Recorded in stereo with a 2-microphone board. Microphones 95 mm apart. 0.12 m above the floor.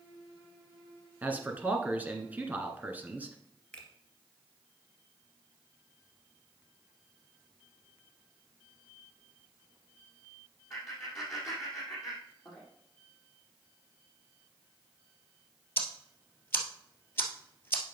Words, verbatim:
As for talkers and futile persons,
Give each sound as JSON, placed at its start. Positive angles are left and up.
{"t": 1.2, "sound": "a man speaking", "side_deg": -20, "distance_m": 1.2}
{"t": 3.7, "sound": "a finger snap", "side_deg": 10, "distance_m": 1.9}
{"t": 10.7, "sound": "laughter", "side_deg": 5, "distance_m": 3.0}
{"t": 15.8, "sound": "ticking", "side_deg": 25, "distance_m": 1.7}